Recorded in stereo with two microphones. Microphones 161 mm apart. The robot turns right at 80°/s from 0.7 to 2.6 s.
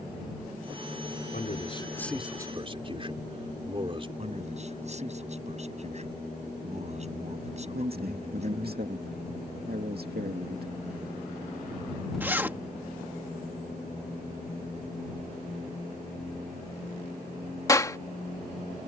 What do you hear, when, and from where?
1.3 s a man speaking: 115° left; by 4.1 s 145° right
4.2 s a man speaking: 45° right (ahead or behind)
7.7 s a man speaking: 90° right
12.2 s a zipper: 10° right (ahead or behind)
17.7 s a clap: 20° left (ahead or behind)